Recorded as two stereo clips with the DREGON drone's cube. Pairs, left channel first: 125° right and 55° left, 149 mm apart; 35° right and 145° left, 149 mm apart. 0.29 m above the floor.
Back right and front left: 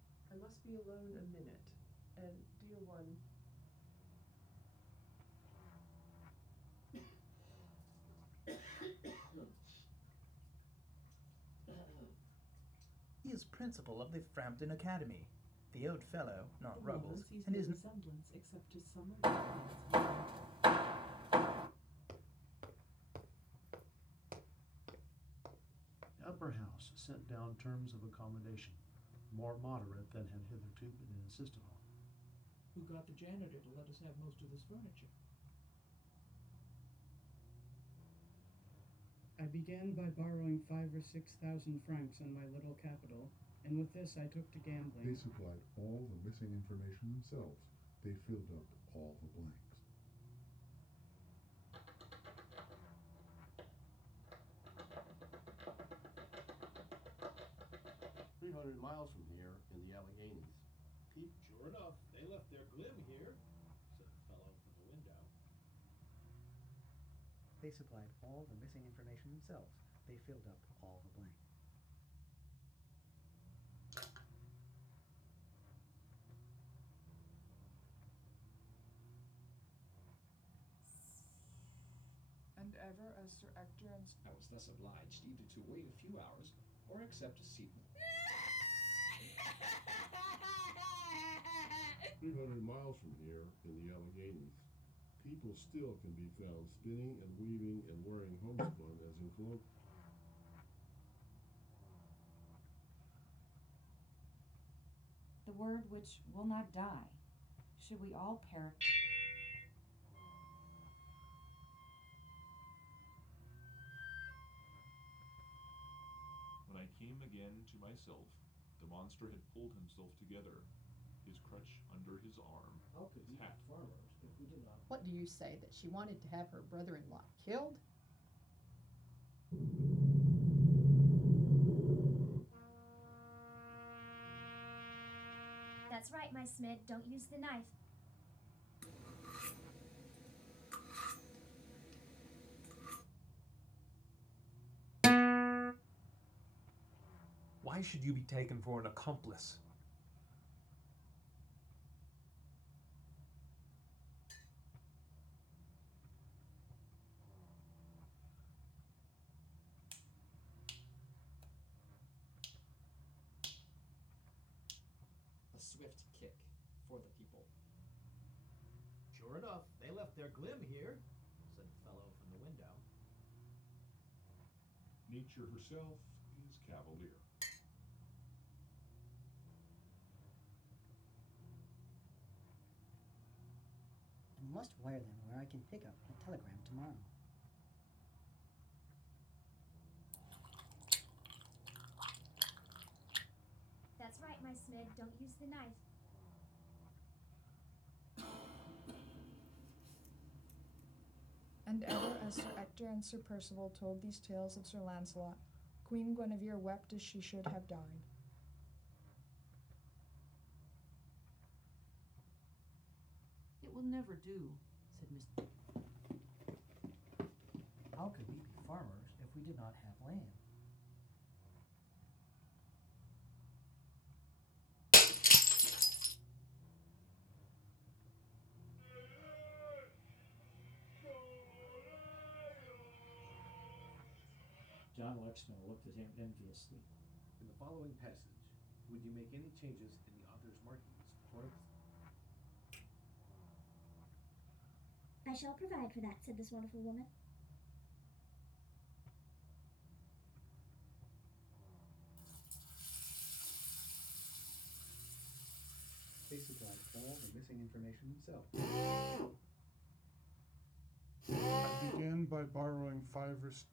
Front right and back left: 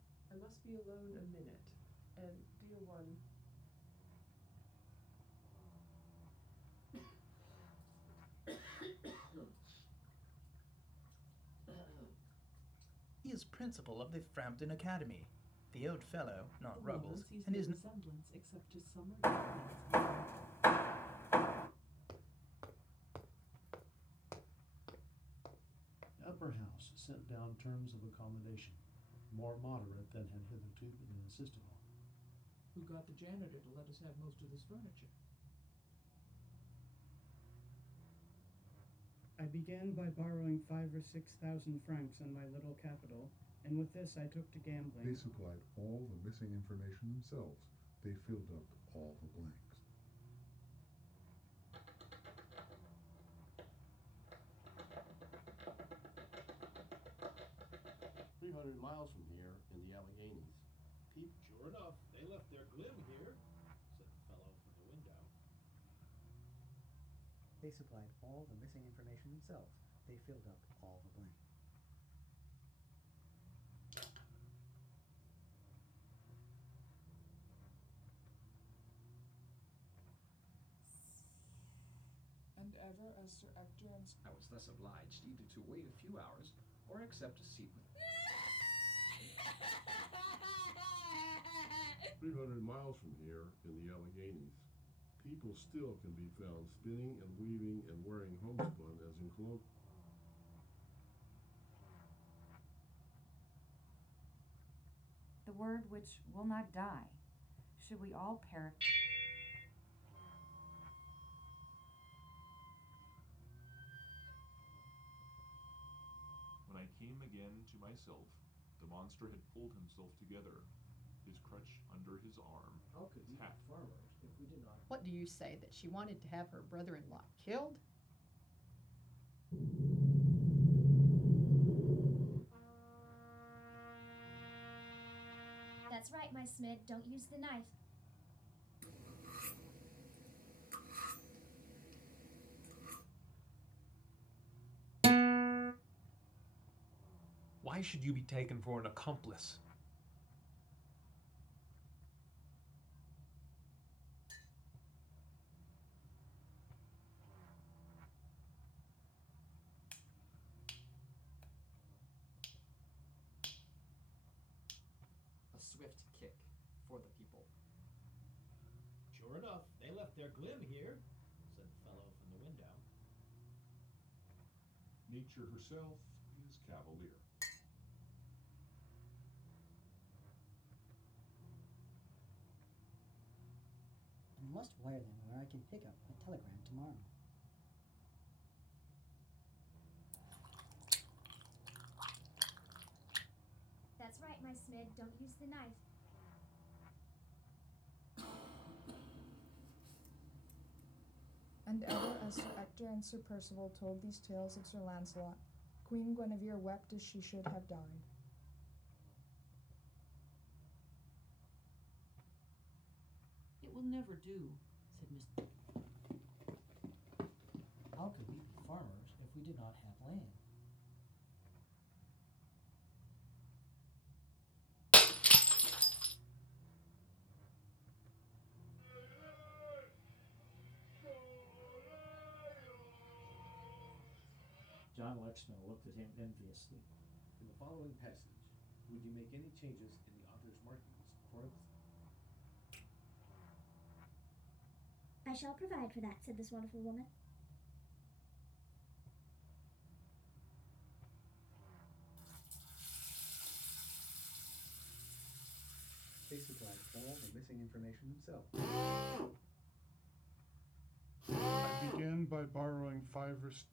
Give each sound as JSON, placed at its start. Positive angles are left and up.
{"t": 0.3, "sound": "a woman speaking", "azimuth_deg": -80, "distance_m": 1.9}
{"t": 6.9, "sound": "a cough", "azimuth_deg": -135, "distance_m": 3.0}
{"t": 13.2, "sound": "a man speaking", "azimuth_deg": 55, "distance_m": 0.9}
{"t": 16.7, "sound": "a woman speaking", "azimuth_deg": -165, "distance_m": 2.5}
{"t": 19.2, "sound": "hammering", "azimuth_deg": 30, "distance_m": 1.0}
{"t": 22.1, "sound": "footsteps", "azimuth_deg": 90, "distance_m": 1.4}
{"t": 26.2, "sound": "a man speaking", "azimuth_deg": -35, "distance_m": 1.4}
{"t": 32.8, "sound": "a woman speaking", "azimuth_deg": -160, "distance_m": 3.5}
{"t": 39.4, "sound": "a man speaking", "azimuth_deg": -115, "distance_m": 3.5}
{"t": 45.0, "sound": "a man speaking", "azimuth_deg": -125, "distance_m": 4.0}
{"t": 51.7, "sound": "a squeak", "azimuth_deg": 100, "distance_m": 1.9}
{"t": 58.4, "sound": "a man speaking", "azimuth_deg": -75, "distance_m": 1.4}
{"t": 61.4, "sound": "a man speaking", "azimuth_deg": -165, "distance_m": 3.5}
{"t": 67.6, "sound": "a man speaking", "azimuth_deg": 160, "distance_m": 1.4}
{"t": 73.9, "sound": "crushing", "azimuth_deg": 120, "distance_m": 1.4}
{"t": 80.8, "sound": "whispering", "azimuth_deg": 15, "distance_m": 2.5}
{"t": 82.6, "sound": "a woman speaking", "azimuth_deg": -50, "distance_m": 1.2}
{"t": 84.2, "sound": "a man speaking", "azimuth_deg": -135, "distance_m": 3.5}
{"t": 88.0, "sound": "crying", "azimuth_deg": -85, "distance_m": 0.9}
{"t": 92.2, "sound": "a man speaking", "azimuth_deg": -120, "distance_m": 4.0}
{"t": 98.6, "sound": "knocking", "azimuth_deg": -140, "distance_m": 3.5}
{"t": 105.5, "sound": "a woman speaking", "azimuth_deg": -105, "distance_m": 1.3}
{"t": 108.8, "sound": "a bell", "azimuth_deg": 95, "distance_m": 3.5}
{"t": 110.1, "sound": "a flute", "azimuth_deg": -150, "distance_m": 4.0}
{"t": 116.7, "sound": "a man speaking", "azimuth_deg": -155, "distance_m": 1.8}
{"t": 122.9, "sound": "a man speaking", "azimuth_deg": -145, "distance_m": 3.0}
{"t": 124.9, "sound": "a woman speaking", "azimuth_deg": 50, "distance_m": 1.1}
{"t": 129.5, "sound": "breathing", "azimuth_deg": -5, "distance_m": 1.9}
{"t": 132.5, "sound": "a trumpet", "azimuth_deg": -130, "distance_m": 4.5}
{"t": 135.9, "sound": "a woman speaking", "azimuth_deg": 115, "distance_m": 1.7}
{"t": 138.8, "sound": "cutlery clinking", "azimuth_deg": 150, "distance_m": 2.0}
{"t": 145.0, "sound": "a guitar", "azimuth_deg": 140, "distance_m": 0.7}
{"t": 147.6, "sound": "a man speaking", "azimuth_deg": 70, "distance_m": 0.9}
{"t": 154.3, "sound": "a clink", "azimuth_deg": -155, "distance_m": 5.0}
{"t": 159.9, "sound": "a finger snap", "azimuth_deg": 40, "distance_m": 0.9}
{"t": 165.5, "sound": "a man speaking", "azimuth_deg": -135, "distance_m": 2.5}
{"t": 169.1, "sound": "a man speaking", "azimuth_deg": 115, "distance_m": 2.0}
{"t": 175.1, "sound": "a man speaking", "azimuth_deg": -150, "distance_m": 5.5}
{"t": 177.4, "sound": "a clink", "azimuth_deg": -100, "distance_m": 1.2}
{"t": 184.4, "sound": "a man speaking", "azimuth_deg": 140, "distance_m": 1.1}
{"t": 190.1, "sound": "chewing", "azimuth_deg": 95, "distance_m": 0.7}
{"t": 194.0, "sound": "a woman speaking", "azimuth_deg": -80, "distance_m": 1.4}
{"t": 198.2, "sound": "a cough", "azimuth_deg": 95, "distance_m": 2.5}
{"t": 201.7, "sound": "a woman speaking", "azimuth_deg": -30, "distance_m": 0.9}
{"t": 207.4, "sound": "knocking", "azimuth_deg": 35, "distance_m": 0.6}
{"t": 213.6, "sound": "a woman speaking", "azimuth_deg": 115, "distance_m": 1.7}
{"t": 215.4, "sound": "running footsteps", "azimuth_deg": 100, "distance_m": 1.1}
{"t": 218.0, "sound": "a man speaking", "azimuth_deg": -65, "distance_m": 1.9}
{"t": 224.9, "sound": "breaking glass", "azimuth_deg": -115, "distance_m": 0.6}
{"t": 228.8, "sound": "singing", "azimuth_deg": -160, "distance_m": 4.5}
{"t": 234.9, "sound": "a man speaking", "azimuth_deg": -150, "distance_m": 2.5}
{"t": 237.4, "sound": "a man speaking", "azimuth_deg": 10, "distance_m": 1.6}
{"t": 242.7, "sound": "a finger snap", "azimuth_deg": -155, "distance_m": 5.5}
{"t": 245.2, "sound": "a woman speaking", "azimuth_deg": -120, "distance_m": 5.0}
{"t": 252.2, "sound": "a running tap", "azimuth_deg": -130, "distance_m": 5.5}
{"t": 256.3, "sound": "a man speaking", "azimuth_deg": -130, "distance_m": 5.0}
{"t": 258.5, "sound": "a drill", "azimuth_deg": -135, "distance_m": 3.5}
{"t": 261.6, "sound": "a man speaking", "azimuth_deg": 75, "distance_m": 0.9}